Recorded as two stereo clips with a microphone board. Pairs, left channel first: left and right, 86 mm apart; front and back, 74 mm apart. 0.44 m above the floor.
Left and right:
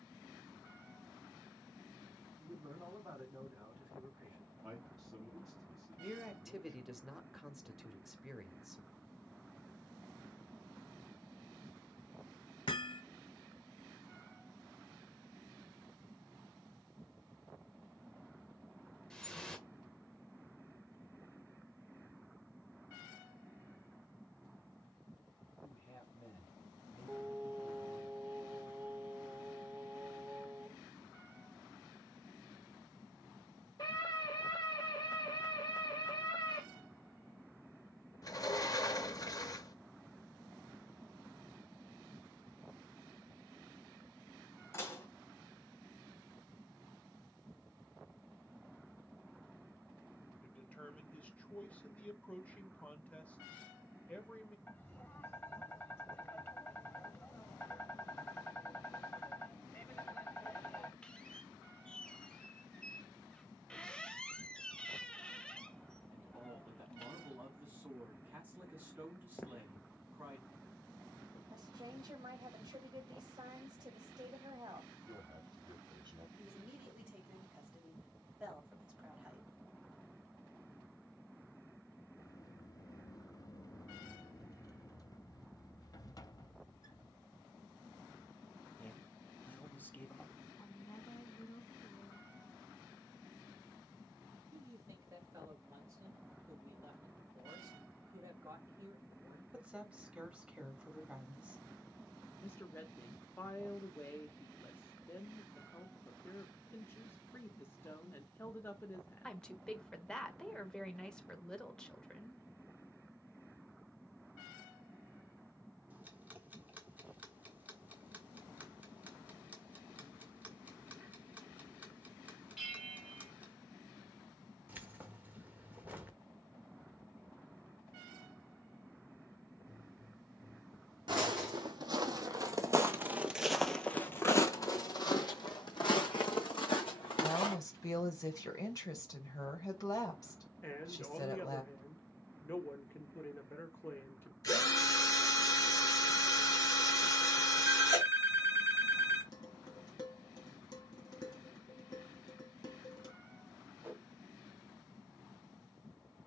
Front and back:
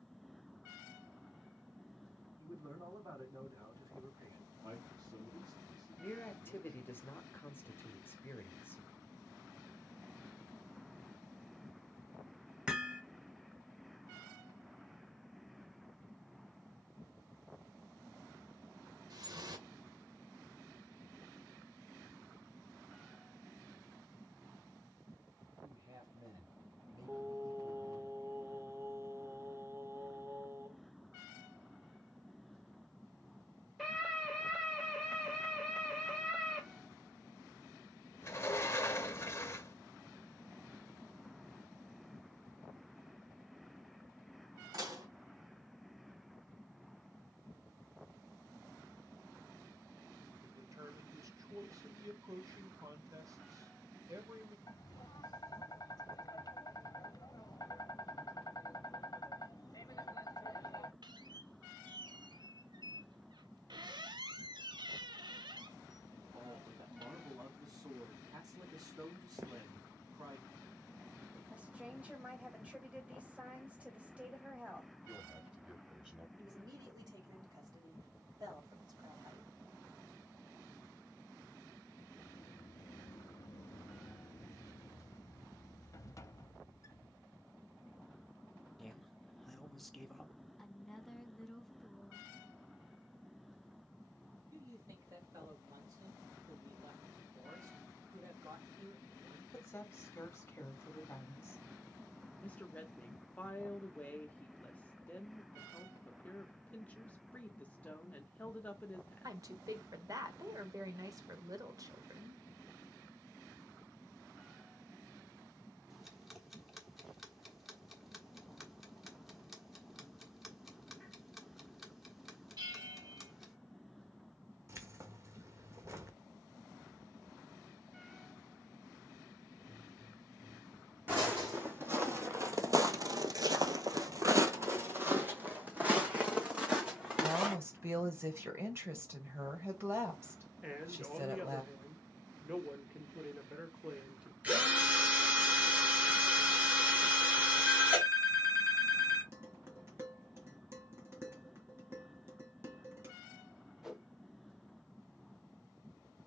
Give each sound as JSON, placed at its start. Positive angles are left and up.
{"t": 2.4, "sound": "a man speaking", "azimuth_deg": -160, "distance_m": 3.5}
{"t": 4.6, "sound": "a man speaking", "azimuth_deg": -175, "distance_m": 2.5}
{"t": 6.0, "sound": "a man speaking", "azimuth_deg": -5, "distance_m": 1.1}
{"t": 12.7, "sound": "hammering", "azimuth_deg": 105, "distance_m": 0.9}
{"t": 19.1, "sound": "dripping", "azimuth_deg": 170, "distance_m": 0.8}
{"t": 25.6, "sound": "a man speaking", "azimuth_deg": 150, "distance_m": 2.5}
{"t": 27.1, "sound": "singing", "azimuth_deg": -145, "distance_m": 0.6}
{"t": 33.8, "sound": "a scream", "azimuth_deg": 95, "distance_m": 1.2}
{"t": 38.2, "sound": "a sliding door", "azimuth_deg": 50, "distance_m": 0.7}
{"t": 44.7, "sound": "dishes clattering", "azimuth_deg": 150, "distance_m": 2.0}
{"t": 50.4, "sound": "a man speaking", "azimuth_deg": 160, "distance_m": 1.2}
{"t": 54.7, "sound": "tapping", "azimuth_deg": 30, "distance_m": 1.1}
{"t": 61.0, "sound": "a squeak", "azimuth_deg": 170, "distance_m": 0.5}
{"t": 66.1, "sound": "a man speaking", "azimuth_deg": -155, "distance_m": 3.5}
{"t": 69.4, "sound": "footsteps", "azimuth_deg": 160, "distance_m": 0.5}
{"t": 71.5, "sound": "a woman speaking", "azimuth_deg": -105, "distance_m": 2.5}
{"t": 75.1, "sound": "a man speaking", "azimuth_deg": -105, "distance_m": 2.5}
{"t": 76.4, "sound": "a woman speaking", "azimuth_deg": -165, "distance_m": 3.0}
{"t": 82.2, "sound": "a sliding door", "azimuth_deg": 45, "distance_m": 0.6}
{"t": 88.8, "sound": "a man speaking", "azimuth_deg": 80, "distance_m": 0.9}
{"t": 90.6, "sound": "a woman speaking", "azimuth_deg": 85, "distance_m": 1.0}
{"t": 94.5, "sound": "a man speaking", "azimuth_deg": -145, "distance_m": 2.0}
{"t": 99.5, "sound": "a woman speaking", "azimuth_deg": -20, "distance_m": 1.3}
{"t": 102.4, "sound": "a woman speaking", "azimuth_deg": 50, "distance_m": 0.8}
{"t": 109.2, "sound": "a woman speaking", "azimuth_deg": 170, "distance_m": 1.1}
{"t": 115.9, "sound": "ticking", "azimuth_deg": -90, "distance_m": 1.3}
{"t": 122.6, "sound": "a bell", "azimuth_deg": -175, "distance_m": 1.9}
{"t": 124.7, "sound": "keys jangling", "azimuth_deg": -150, "distance_m": 1.0}
{"t": 129.7, "sound": "a pop", "azimuth_deg": -170, "distance_m": 3.0}
{"t": 131.1, "sound": "footsteps", "azimuth_deg": -115, "distance_m": 1.6}
{"t": 137.2, "sound": "a woman speaking", "azimuth_deg": 130, "distance_m": 1.8}
{"t": 140.6, "sound": "a man speaking", "azimuth_deg": 120, "distance_m": 0.9}
{"t": 144.4, "sound": "a drill", "azimuth_deg": 115, "distance_m": 1.4}
{"t": 147.7, "sound": "a phone ringing", "azimuth_deg": -155, "distance_m": 2.0}
{"t": 149.3, "sound": "dishes clattering", "azimuth_deg": 125, "distance_m": 1.7}
{"t": 153.8, "sound": "a whoosh", "azimuth_deg": -100, "distance_m": 1.0}